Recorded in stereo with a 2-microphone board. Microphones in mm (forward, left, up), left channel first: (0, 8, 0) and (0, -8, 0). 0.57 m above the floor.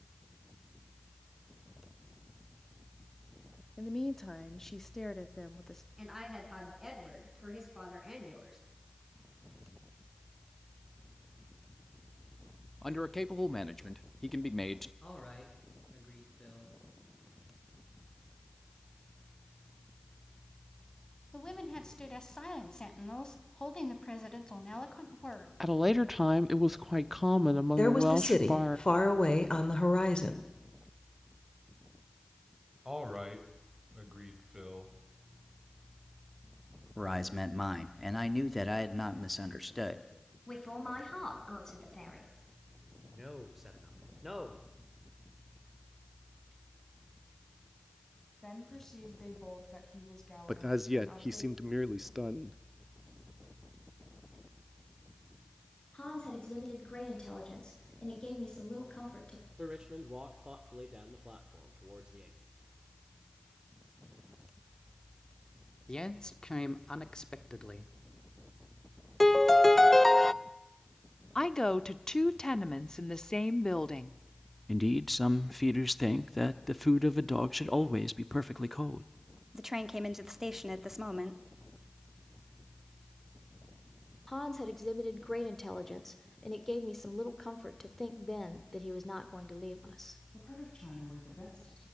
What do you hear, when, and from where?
3.8 s a woman speaking: 20° left (ahead or behind), 1.2 m
6.0 s a woman speaking: 15° right (ahead or behind), 7.5 m
12.8 s a man speaking: 15° left (ahead or behind), 0.8 m
15.0 s a man speaking: 55° left (ahead or behind), 7 m
21.3 s a woman speaking: 45° left (ahead or behind), 3 m
25.6 s a woman speaking: 15° right (ahead or behind), 0.8 m
27.8 s a woman speaking: 65° left (ahead or behind), 1.9 m
32.9 s a man speaking: 30° right (ahead or behind), 3.5 m
37.0 s a man speaking: centre (ahead or behind), 1.3 m
40.5 s a man speaking: 25° left (ahead or behind), 5.5 m
43.1 s a man speaking: 10° right (ahead or behind), 2 m
48.4 s a woman speaking: 20° left (ahead or behind), 4.5 m
50.5 s a man speaking: 20° right (ahead or behind), 0.8 m
55.9 s a woman speaking: 65° left (ahead or behind), 9 m
59.6 s a man speaking: 55° right (ahead or behind), 2 m
65.9 s a man speaking: 50° left (ahead or behind), 1.1 m
69.2 s a piano: 10° left (ahead or behind), 0.6 m
71.3 s a woman speaking: 35° left (ahead or behind), 1.0 m
74.7 s a man speaking: 5° left (ahead or behind), 0.8 m
79.5 s a woman speaking: 20° right (ahead or behind), 1.5 m
84.3 s a woman speaking: 10° left (ahead or behind), 1.9 m
90.3 s a woman speaking: 80° left, 5 m